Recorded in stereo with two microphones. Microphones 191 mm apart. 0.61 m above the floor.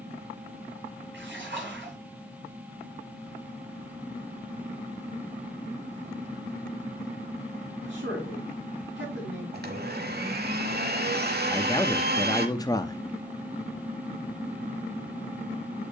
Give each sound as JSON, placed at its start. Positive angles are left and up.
{"t": 1.1, "sound": "a splash", "side_deg": -70, "distance_m": 6.0}
{"t": 7.8, "sound": "a man speaking", "side_deg": -70, "distance_m": 6.0}
{"t": 9.5, "sound": "a blender", "side_deg": -55, "distance_m": 0.9}
{"t": 11.5, "sound": "a man speaking", "side_deg": 20, "distance_m": 0.6}